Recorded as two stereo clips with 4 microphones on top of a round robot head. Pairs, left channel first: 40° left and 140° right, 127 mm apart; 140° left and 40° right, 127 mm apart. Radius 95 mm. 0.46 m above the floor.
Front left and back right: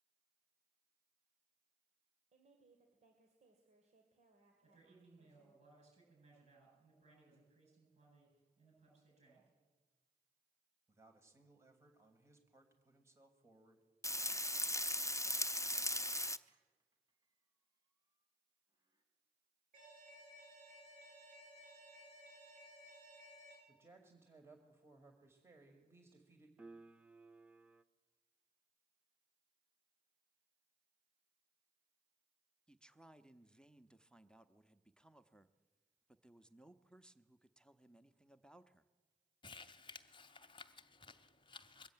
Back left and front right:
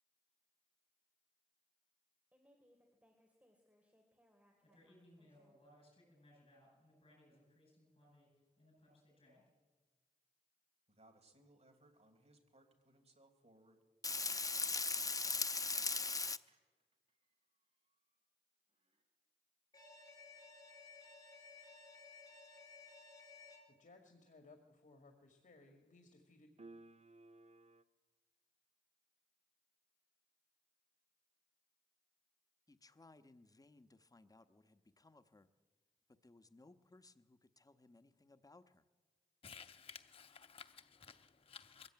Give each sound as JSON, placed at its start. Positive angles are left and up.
{"t": 2.3, "sound": "a woman speaking", "azimuth_deg": -120, "distance_m": 2.5}
{"t": 4.6, "sound": "a man speaking", "azimuth_deg": -175, "distance_m": 8.5}
{"t": 10.9, "sound": "a man speaking", "azimuth_deg": -75, "distance_m": 3.0}
{"t": 14.0, "sound": "frying", "azimuth_deg": 90, "distance_m": 0.7}
{"t": 16.5, "sound": "a squeak", "azimuth_deg": -80, "distance_m": 3.5}
{"t": 19.7, "sound": "an alarm", "azimuth_deg": -155, "distance_m": 5.0}
{"t": 23.7, "sound": "a woman speaking", "azimuth_deg": 150, "distance_m": 2.0}
{"t": 26.6, "sound": "a piano", "azimuth_deg": -60, "distance_m": 0.8}
{"t": 32.7, "sound": "a man speaking", "azimuth_deg": 115, "distance_m": 0.9}
{"t": 39.4, "sound": "crumpling", "azimuth_deg": 90, "distance_m": 0.7}